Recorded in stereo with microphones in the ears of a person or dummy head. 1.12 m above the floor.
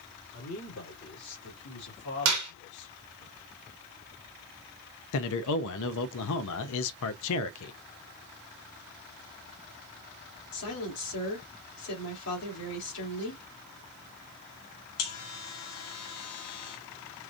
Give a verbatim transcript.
I mean by this that he was a fatherless. Senator Owen of Oklahoma is part Cherokee. Silence, sir, said my father very sternly.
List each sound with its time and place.
0.3 s a man speaking: 80° left, 2 m; by 3.2 s 55° left (ahead or behind), 1.5 m
2.2 s a clap: 85° right, 0.8 m
5.1 s a man speaking: 65° left (ahead or behind), 0.5 m
10.5 s a woman speaking: 75° left (ahead or behind), 3 m
15.0 s a buzzer: 75° left (ahead or behind), 1.4 m